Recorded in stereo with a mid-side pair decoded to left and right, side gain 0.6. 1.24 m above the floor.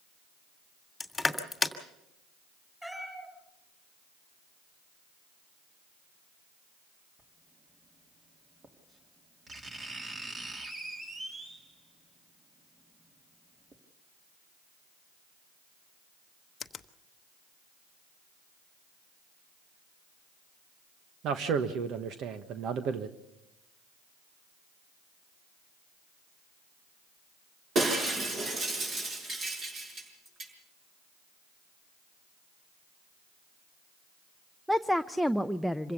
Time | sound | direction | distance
1.0 | crushing | 10° left | 2.5 m
2.8 | a cat meowing | 5° right | 4.5 m
7.2 | writing | 30° right | 3 m
16.6 | a finger snap | 30° left | 1.0 m
21.2 | a man speaking | 60° right | 1.4 m
27.8 | breaking glass | 40° right | 6 m
34.7 | a woman speaking | straight ahead | 0.6 m